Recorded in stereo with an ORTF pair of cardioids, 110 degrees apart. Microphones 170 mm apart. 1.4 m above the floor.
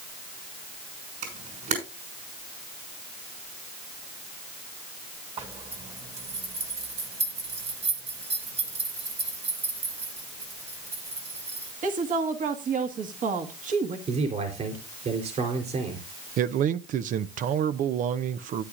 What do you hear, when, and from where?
1.2 s a camera shutter: 55° right, 6 m
5.4 s a zipper: 35° right, 2 m
11.8 s a woman speaking: 55° right, 1.9 m
14.1 s a man speaking: 45° right, 3.5 m
16.4 s a man speaking: 55° right, 0.6 m